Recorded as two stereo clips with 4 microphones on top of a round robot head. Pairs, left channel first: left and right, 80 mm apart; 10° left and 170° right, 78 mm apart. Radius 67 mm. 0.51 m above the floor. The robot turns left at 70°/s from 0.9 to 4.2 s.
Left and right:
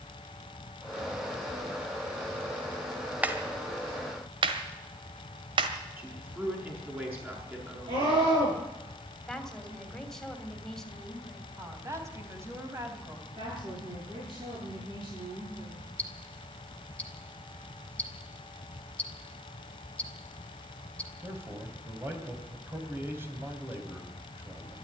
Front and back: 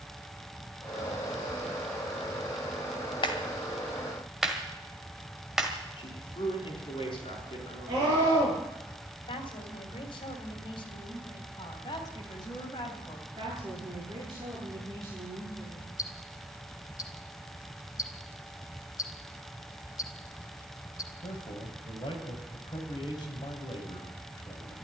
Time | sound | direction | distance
3.2 | a clap | 20° right | 1.7 m
6.0 | a woman speaking | 25° right | 6.5 m
7.9 | a scream | 110° right | 9 m
9.3 | a woman speaking | 5° left | 3 m
11.6 | a woman speaking | 35° right | 3.5 m
13.3 | a woman speaking | 125° right | 9 m
16.0 | ticking | 25° left | 1.7 m
21.2 | a man speaking | 30° right | 3 m